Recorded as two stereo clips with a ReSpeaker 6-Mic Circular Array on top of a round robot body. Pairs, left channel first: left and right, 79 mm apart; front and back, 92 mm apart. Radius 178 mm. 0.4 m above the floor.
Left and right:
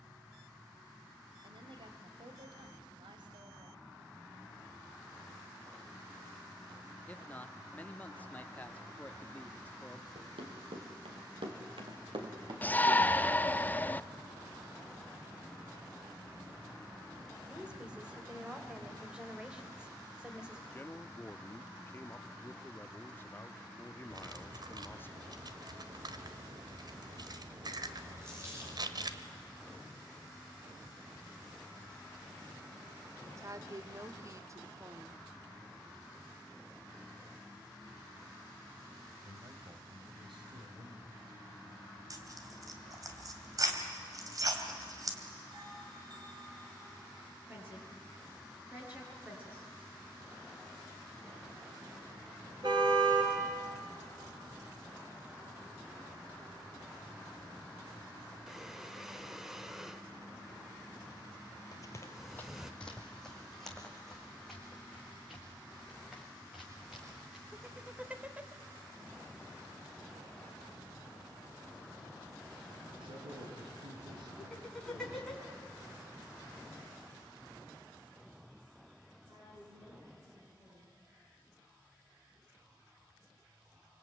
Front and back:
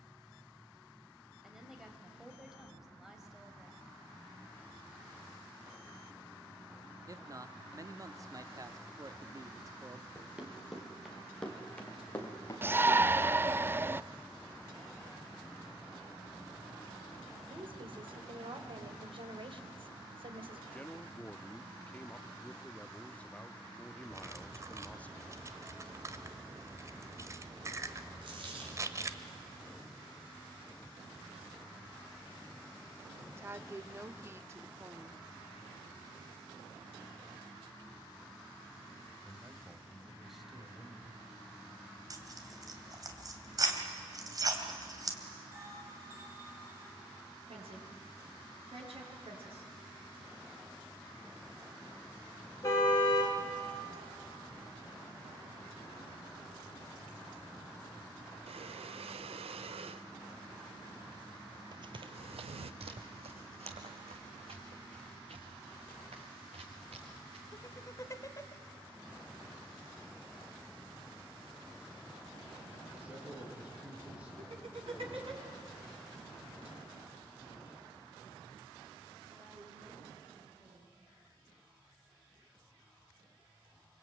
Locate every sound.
1.4 s a woman speaking: 95° right, 3.5 m
7.1 s a man speaking: 150° left, 1.4 m
10.2 s running footsteps: 105° right, 5 m; by 13.4 s 40° right, 3.5 m
12.6 s a shout: 135° left, 0.8 m
17.5 s a woman speaking: 165° right, 3 m
20.7 s a man speaking: 60° left, 0.9 m
24.1 s cutlery clinking: 125° right, 1.4 m
28.2 s a dropped coin: 145° right, 7 m
33.4 s a woman speaking: 125° right, 1.3 m
39.2 s a man speaking: 95° right, 3 m
42.1 s tearing paper: 130° right, 3 m
45.5 s a bell: 115° right, 8.5 m
47.5 s a woman speaking: 160° right, 8 m
52.6 s a car horn: 60° right, 5 m
58.5 s breathing: 175° right, 0.5 m
61.7 s running footsteps: 135° left, 0.8 m; by 67.4 s 175° right, 6 m
67.5 s laughter: 25° right, 1.7 m
73.0 s a man speaking: 105° right, 6.5 m
74.4 s laughter: 175° left, 5 m
79.2 s a woman speaking: 130° right, 7.5 m